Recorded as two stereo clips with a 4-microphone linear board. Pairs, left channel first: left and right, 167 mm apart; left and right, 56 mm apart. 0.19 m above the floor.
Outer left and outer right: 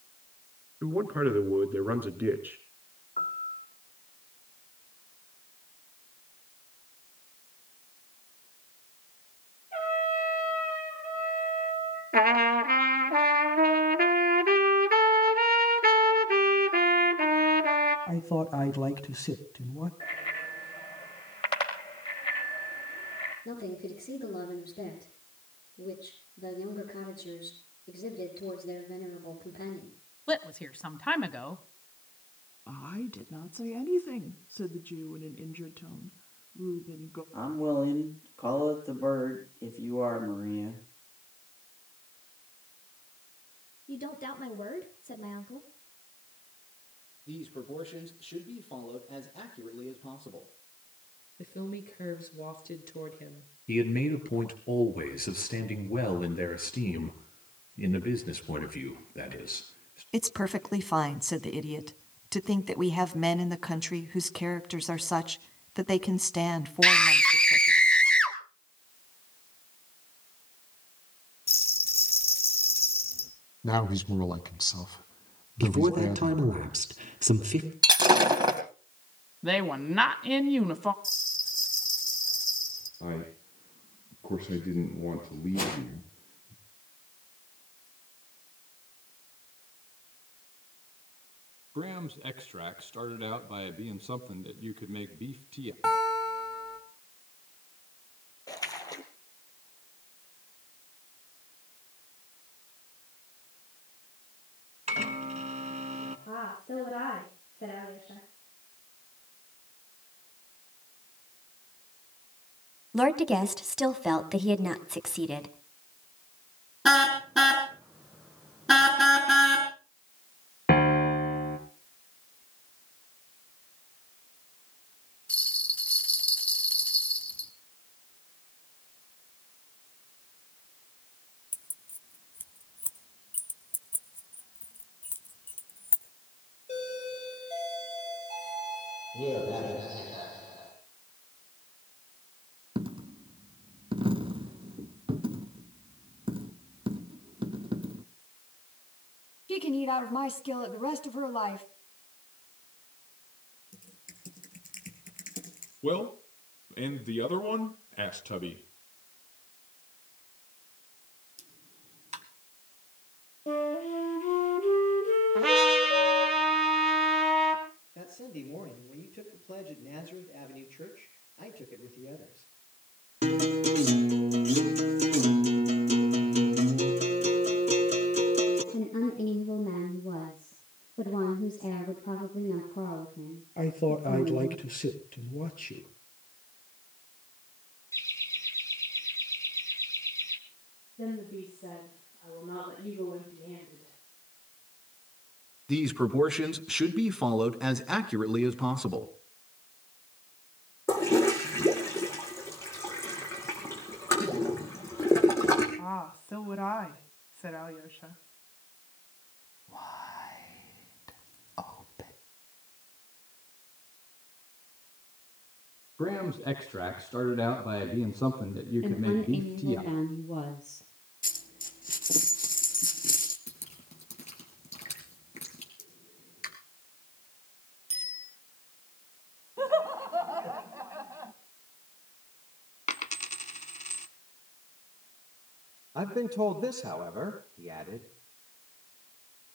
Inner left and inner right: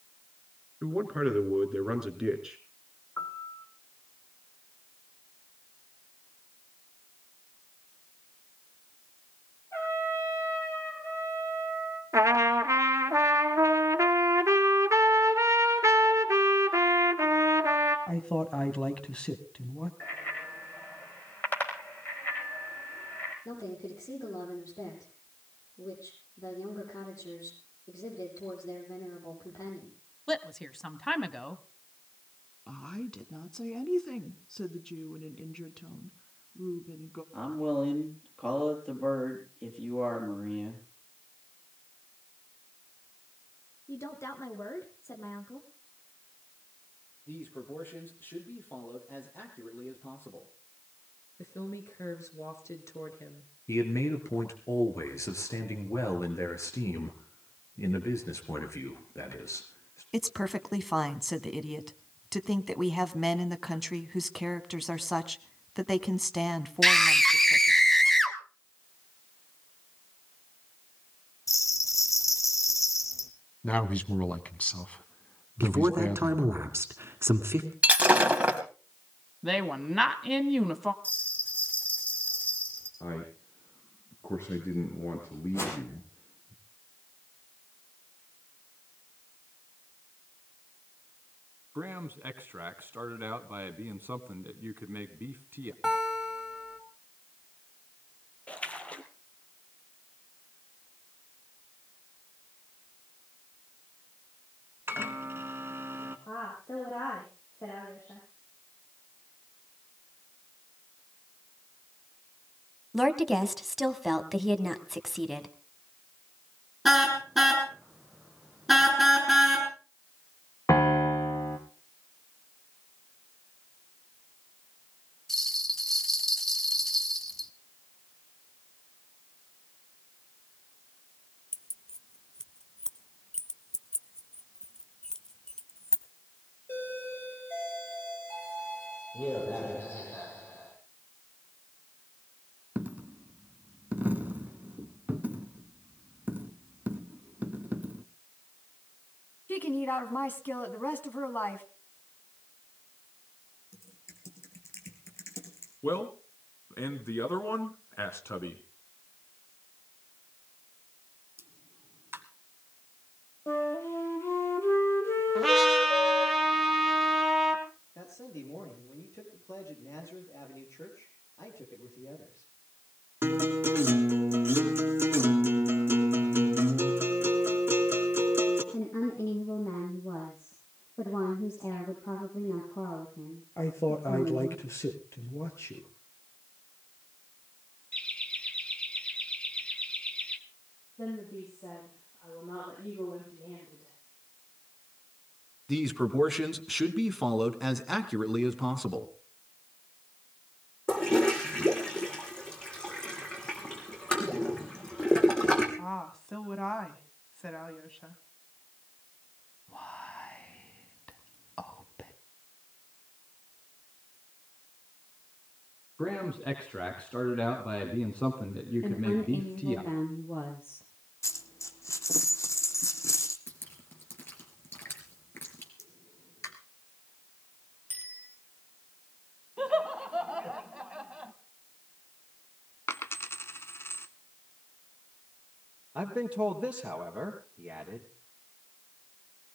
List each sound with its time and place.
0.8 s a man speaking: 10° right (ahead or behind), 2.5 m
3.2 s a piano: 50° left (ahead or behind), 1.3 m
9.7 s a trumpet: 55° left (ahead or behind), 5.5 m
12.1 s a trumpet: 70° right (ahead or behind), 2 m
18.1 s a man speaking: 20° left (ahead or behind), 1.2 m
20.0 s a bicycle bell: 35° left (ahead or behind), 6 m
23.4 s a woman speaking: 75° left (ahead or behind), 8.5 m
30.3 s a woman speaking: 5° left (ahead or behind), 1.1 m
32.7 s a woman speaking: 10° left (ahead or behind), 1.5 m
37.3 s a man speaking: 15° left (ahead or behind), 5.5 m
43.9 s a woman speaking: 60° left (ahead or behind), 3 m
47.3 s a man speaking: 40° left (ahead or behind), 5.5 m
51.4 s a woman speaking: 60° left (ahead or behind), 3 m
53.7 s a man speaking: 65° left (ahead or behind), 3.5 m
60.1 s a woman speaking: centre (ahead or behind), 1.2 m
66.8 s a scream: 5° left (ahead or behind), 1.0 m
71.5 s a bell: 80° left, 1.1 m
73.6 s a man speaking: 25° left (ahead or behind), 1.3 m
75.6 s a man speaking: 50° right (ahead or behind), 2 m
77.8 s breaking glass: 25° right (ahead or behind), 3.5 m
79.4 s a woman speaking: centre (ahead or behind), 1.0 m
81.0 s a bell: 30° left (ahead or behind), 4.5 m
83.0 s a man speaking: 60° left (ahead or behind), 3 m
85.5 s a whoosh: 60° left (ahead or behind), 5.5 m
91.8 s a man speaking: 40° right (ahead or behind), 1.5 m
95.8 s a guitar: centre (ahead or behind), 4 m
98.5 s a splash: 25° left (ahead or behind), 1.7 m
104.9 s a microwave: 45° right (ahead or behind), 1.7 m
106.3 s a woman speaking: 75° left (ahead or behind), 7 m
112.9 s a woman speaking: centre (ahead or behind), 1.4 m
116.8 s a car horn: centre (ahead or behind), 5.5 m
120.7 s a piano: 85° left, 2.5 m
125.3 s a bell: 10° left (ahead or behind), 0.9 m
131.5 s keys jangling: 15° left (ahead or behind), 0.8 m
136.7 s a doorbell: 45° left (ahead or behind), 8 m
142.8 s a dropped coin: 35° right (ahead or behind), 0.9 m
149.5 s a woman speaking: 35° left (ahead or behind), 1.9 m
153.7 s typing on a keyboard: 60° left (ahead or behind), 2.5 m
155.8 s a man speaking: 50° left (ahead or behind), 2 m
161.4 s a pop: 45° right (ahead or behind), 1.2 m
163.5 s a flute: 50° left (ahead or behind), 2.5 m
165.3 s a trumpet: centre (ahead or behind), 3 m
167.9 s a man speaking: 65° left (ahead or behind), 5.5 m
173.2 s a guitar: 45° right (ahead or behind), 3 m
178.7 s a woman speaking: 55° left (ahead or behind), 7 m
183.6 s a man speaking: 60° left (ahead or behind), 3.5 m
187.9 s laughter: 20° left (ahead or behind), 1.5 m
191.0 s a woman speaking: 80° left, 8 m
195.7 s a man speaking: 5° right (ahead or behind), 2.0 m
200.9 s a toilet flushing: 15° left (ahead or behind), 3.5 m
205.8 s a woman speaking: 10° left (ahead or behind), 1.3 m
209.7 s whispering: 25° left (ahead or behind), 1.2 m
216.0 s a man speaking: 25° left (ahead or behind), 2 m
218.8 s a woman speaking: 50° left (ahead or behind), 4 m
221.2 s a dropped coin: 60° left (ahead or behind), 1.2 m
223.5 s dripping: 45° left (ahead or behind), 4 m
225.8 s a pop: 70° left (ahead or behind), 1.7 m
227.9 s a bicycle bell: 40° left (ahead or behind), 8 m
229.6 s laughter: 20° right (ahead or behind), 1.0 m
232.9 s a dropped coin: 50° left (ahead or behind), 0.9 m
235.9 s a man speaking: 25° right (ahead or behind), 3 m